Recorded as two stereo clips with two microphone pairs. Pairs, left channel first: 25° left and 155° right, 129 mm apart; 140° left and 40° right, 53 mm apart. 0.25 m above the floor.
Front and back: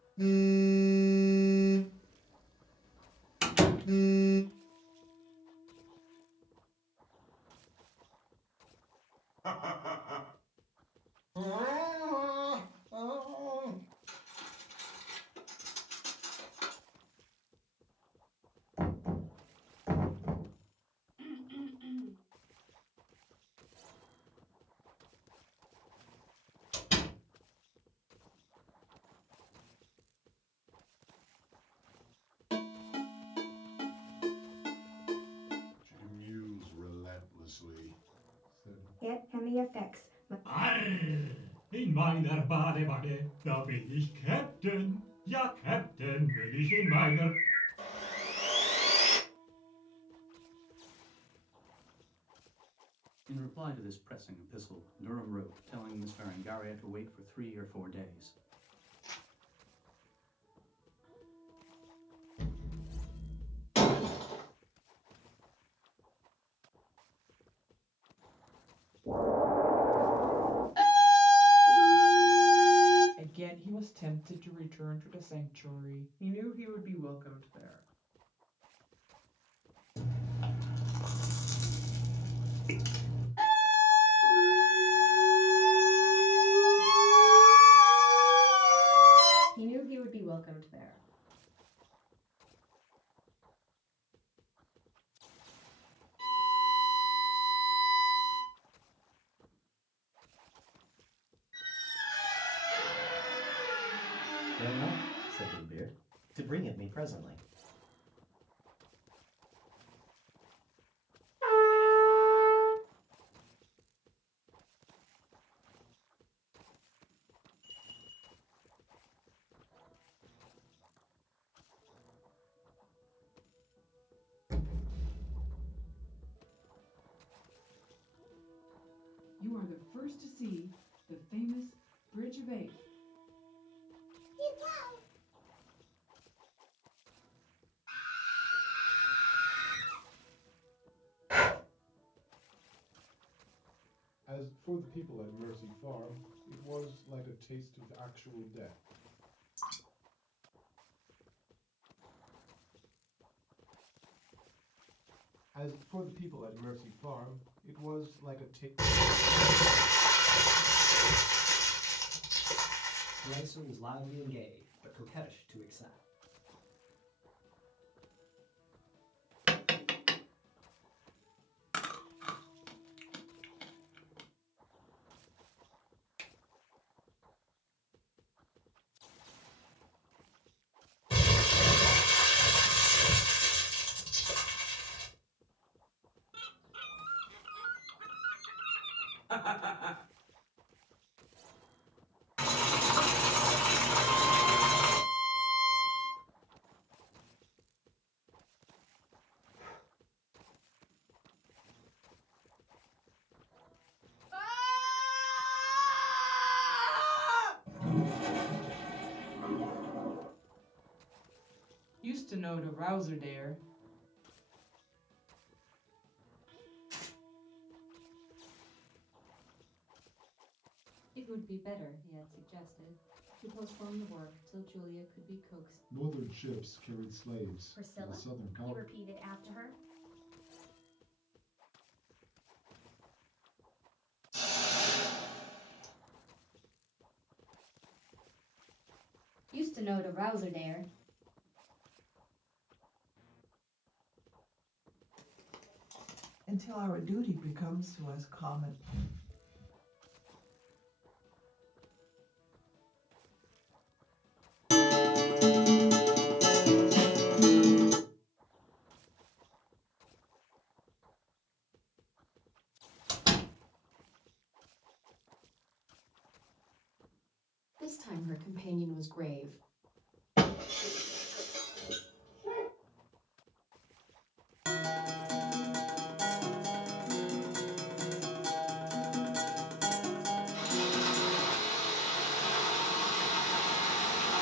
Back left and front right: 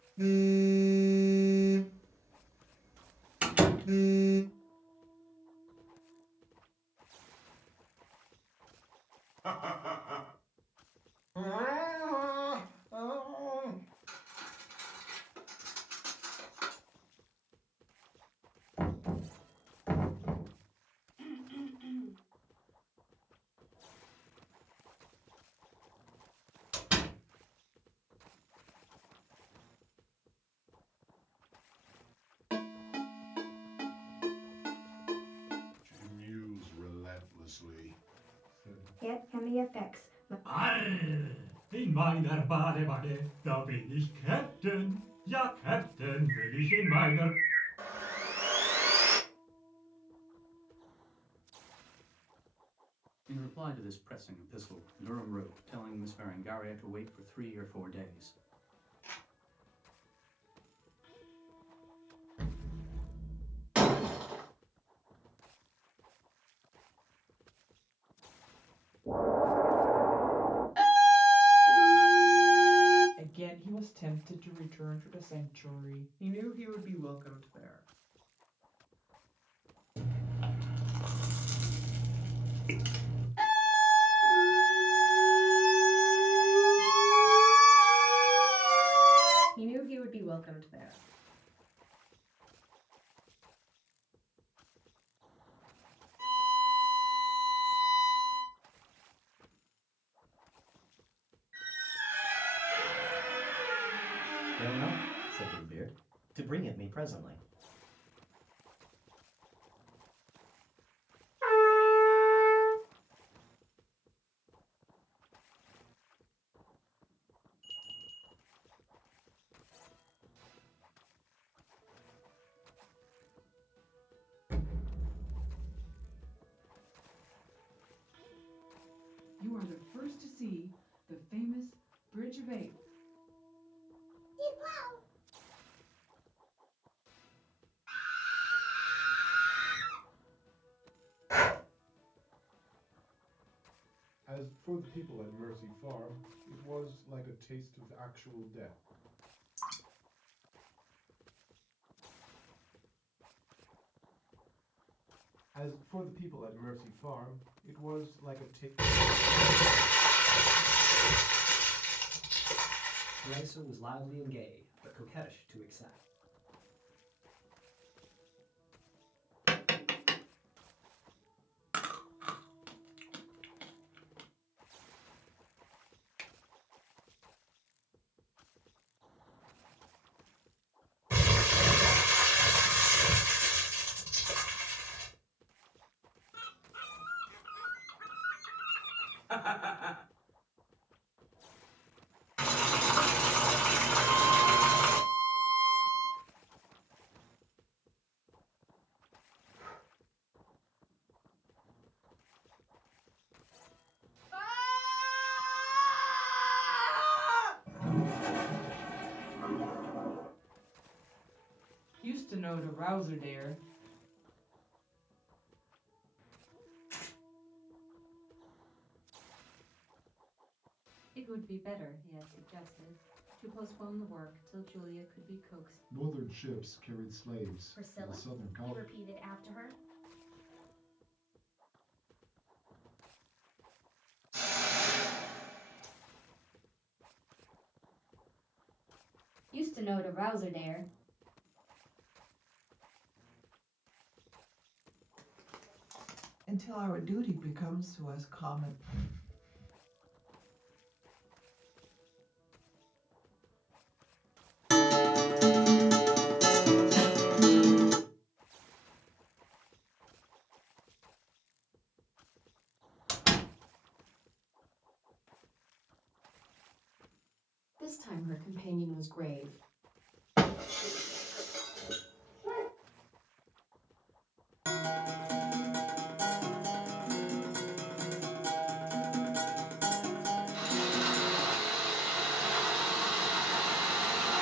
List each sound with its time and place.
0.2 s a phone buzzing: 30° right, 0.6 m
3.4 s a door slam: 70° right, 0.8 m
9.4 s laughter: 5° right, 1.7 m
11.3 s crying: 175° right, 0.7 m
14.1 s cutlery clinking: 10° left, 1.9 m
18.8 s knocking: 155° left, 0.8 m
21.2 s throat clearing: 150° right, 1.7 m
26.7 s a door slam: 20° left, 2 m
32.5 s a ringtone: 15° left, 1.4 m
35.9 s a man speaking: 45° left, 1.4 m
39.0 s a woman speaking: 160° left, 1.2 m
40.5 s singing: 40° left, 1.9 m
46.3 s a bird: 25° right, 1.6 m
47.8 s sawing: straight ahead, 0.9 m
53.3 s a man speaking: 90° left, 0.9 m
59.0 s crumpling: 85° left, 0.9 m
62.4 s an explosion: 20° left, 0.5 m
63.8 s breaking glass: 25° left, 1.4 m
69.1 s an explosion: 120° right, 1.1 m
70.8 s a scream: 20° left, 1.2 m
73.2 s a woman speaking: 135° left, 1.3 m
76.2 s a woman speaking: 70° left, 1.0 m
80.0 s chewing: 15° right, 0.7 m
83.4 s a scream: 90° left, 1.2 m
89.6 s a woman speaking: 70° left, 1.8 m
96.2 s a violin: 15° right, 1.9 m
101.5 s a squeak: 15° right, 0.6 m
104.6 s a man speaking: 20° right, 1.8 m
111.4 s a trumpet: straight ahead, 2.0 m
117.6 s a bell: 140° right, 0.7 m
124.5 s an explosion: 90° right, 0.6 m
129.4 s a woman speaking: 15° left, 1.4 m
134.4 s a child speaking: 30° left, 2 m
137.9 s a scream: 25° left, 1.8 m
141.3 s breathing: 130° left, 1.1 m
144.3 s a man speaking: 10° left, 1.9 m
149.6 s dripping: 55° left, 1.8 m
155.5 s a man speaking: 140° left, 1.7 m
158.8 s crumpling: 85° left, 0.7 m
163.2 s a man speaking: 75° right, 1.5 m
169.5 s tapping: 70° right, 0.7 m
171.7 s chewing: 40° right, 0.6 m
176.2 s a finger snap: 145° right, 1.3 m
181.1 s crumpling: 10° right, 1.5 m
186.3 s a bird: 160° left, 0.5 m
189.3 s laughter: 5° left, 2 m
192.4 s boiling: 95° left, 1.5 m
194.0 s a violin: 65° right, 0.5 m
199.6 s breathing: 10° left, 1.9 m
204.3 s a shout: 115° left, 1.2 m
207.7 s a toilet flushing: 175° right, 1.3 m
212.0 s a woman speaking: 115° left, 1.2 m
216.9 s tearing paper: 155° left, 0.7 m
221.2 s a woman speaking: 25° left, 1.9 m
225.9 s a man speaking: 40° left, 2 m
227.8 s a woman speaking: 165° left, 1.2 m
234.3 s a hiss: 5° left, 2.5 m
239.5 s a woman speaking: 140° left, 1.8 m
245.2 s footsteps: 15° left, 0.8 m; by 246.3 s 65° left, 0.7 m
246.5 s a woman speaking: 145° right, 1.0 m
248.8 s a thud: 65° left, 1.2 m
254.7 s a guitar: 55° left, 0.9 m
257.0 s a snare drum: 30° left, 2.5 m
263.1 s a door slam: 145° right, 0.9 m
267.8 s a woman speaking: 130° left, 1.5 m
270.4 s breaking glass: 45° left, 1.5 m
274.6 s a guitar: 70° right, 0.6 m
280.5 s sawing: 20° left, 1.9 m